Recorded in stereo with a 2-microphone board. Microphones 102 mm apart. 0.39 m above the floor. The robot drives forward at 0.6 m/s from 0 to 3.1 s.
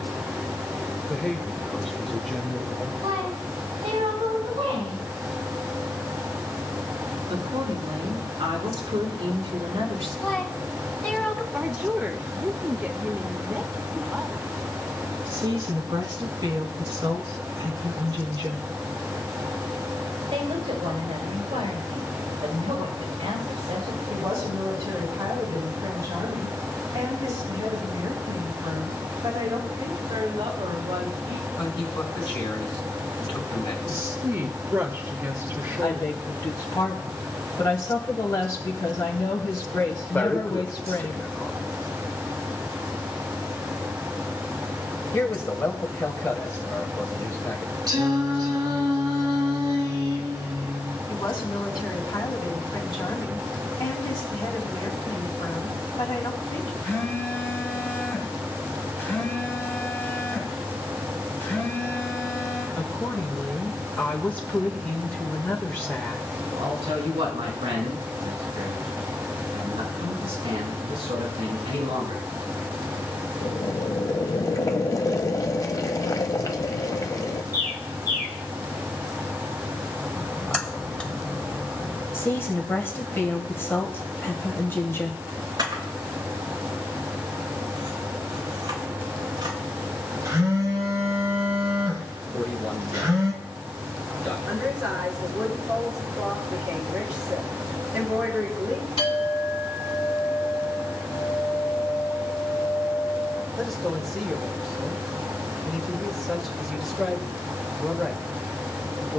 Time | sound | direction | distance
1.1 | a man speaking | 5° left (ahead or behind) | 0.8 m
3.0 | a woman speaking | 70° right (ahead or behind) | 3.5 m
7.3 | a woman speaking | 55° right (ahead or behind) | 4 m
10.2 | a woman speaking | 10° left (ahead or behind) | 1.5 m
11.5 | a woman speaking | 15° right (ahead or behind) | 0.8 m
15.3 | a woman speaking | 45° right (ahead or behind) | 1.7 m
20.3 | a woman speaking | 65° right (ahead or behind) | 5.5 m
24.1 | a woman speaking | 35° right (ahead or behind) | 6 m
30.1 | a woman speaking | 60° right (ahead or behind) | 1.8 m
31.6 | a man speaking | 55° left (ahead or behind) | 3 m
33.9 | a woman speaking | 25° right (ahead or behind) | 1.1 m
35.8 | a woman speaking | 35° left (ahead or behind) | 2 m
40.1 | a man speaking | 20° left (ahead or behind) | 1.0 m
45.1 | a man speaking | 25° left (ahead or behind) | 1.8 m
47.9 | singing | 40° right (ahead or behind) | 4 m
51.1 | a woman speaking | 45° left (ahead or behind) | 3 m
56.8 | a phone buzzing | 20° left (ahead or behind) | 3 m
62.8 | a woman speaking | 15° left (ahead or behind) | 1.3 m
66.5 | a man speaking | 70° right (ahead or behind) | 3 m
73.4 | boiling | 35° left (ahead or behind) | 0.6 m
77.5 | a bird | 35° left (ahead or behind) | 2.5 m
80.2 | a splash | 10° left (ahead or behind) | 1.1 m
82.1 | a woman speaking | 25° left (ahead or behind) | 1.5 m
85.6 | a camera shutter | 40° right (ahead or behind) | 3 m
90.2 | a phone buzzing | 25° right (ahead or behind) | 3 m
92.3 | a man speaking | 25° left (ahead or behind) | 4 m
94.5 | a woman speaking | 10° right (ahead or behind) | 4.5 m
99.0 | a clink | 80° left | 1.9 m
103.6 | a man speaking | centre (ahead or behind) | 1.6 m